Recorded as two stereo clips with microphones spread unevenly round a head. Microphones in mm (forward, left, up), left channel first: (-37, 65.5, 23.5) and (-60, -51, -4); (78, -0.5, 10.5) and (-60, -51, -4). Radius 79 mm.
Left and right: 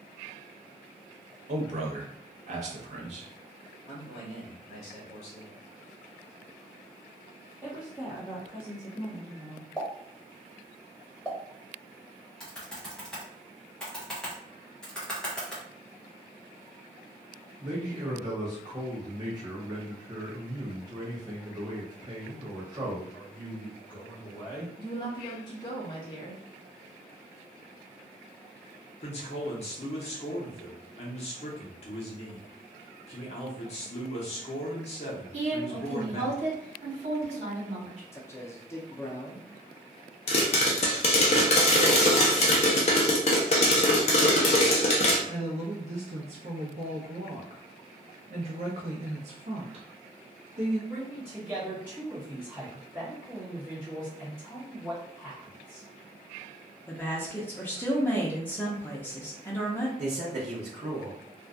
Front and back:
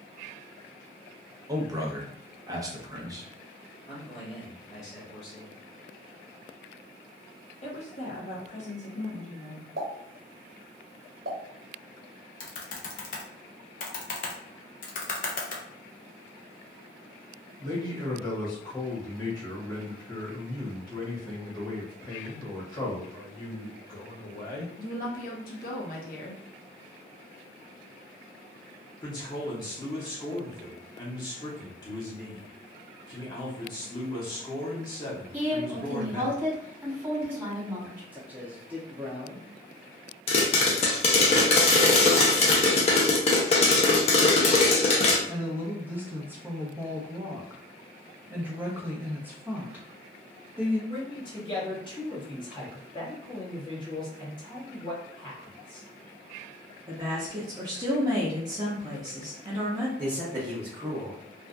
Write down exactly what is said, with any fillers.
Oh, brother, asked the prince. I'm going in, I said hoarsely. It was that about presence of mind, you know. Lady Arabella's cold nature rendered her immune to anything in the way of pain or trouble. Are you going away? You will not be able to go, my dear. Prince Colin slew a Scornfield and was stricken to his knee. King Alfred slew a score and seven. Here, King halted and formed his line of march, such as Dick Brown. At a little distance from a bald rock, and directly in its front. They bring together two of these hypothetical individuals and tell me what happens. The baskets are still made in some places and are mud. They said that he was cruel.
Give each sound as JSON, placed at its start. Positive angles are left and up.
{"t": 1.5, "sound": "a man speaking", "azimuth_deg": -95, "distance_m": 0.7}
{"t": 3.9, "sound": "a man speaking", "azimuth_deg": 90, "distance_m": 0.9}
{"t": 7.6, "sound": "a woman speaking", "azimuth_deg": -25, "distance_m": 1.1}
{"t": 9.8, "sound": "a pop", "azimuth_deg": 180, "distance_m": 0.9}
{"t": 12.4, "sound": "typing on a keyboard", "azimuth_deg": -10, "distance_m": 0.6}
{"t": 17.6, "sound": "a man speaking", "azimuth_deg": -45, "distance_m": 1.1}
{"t": 23.1, "sound": "a man speaking", "azimuth_deg": -5, "distance_m": 1.0}
{"t": 24.8, "sound": "a woman speaking", "azimuth_deg": 15, "distance_m": 0.7}
{"t": 29.0, "sound": "a man speaking", "azimuth_deg": 75, "distance_m": 0.8}
{"t": 35.3, "sound": "a woman speaking", "azimuth_deg": -85, "distance_m": 1.5}
{"t": 38.1, "sound": "a man speaking", "azimuth_deg": 145, "distance_m": 0.6}
{"t": 40.3, "sound": "a pop", "azimuth_deg": 55, "distance_m": 0.5}
{"t": 45.3, "sound": "a woman speaking", "azimuth_deg": -85, "distance_m": 0.7}
{"t": 50.9, "sound": "a man speaking", "azimuth_deg": -35, "distance_m": 1.2}
{"t": 56.9, "sound": "a woman speaking", "azimuth_deg": 160, "distance_m": 0.6}
{"t": 60.0, "sound": "a man speaking", "azimuth_deg": -100, "distance_m": 0.8}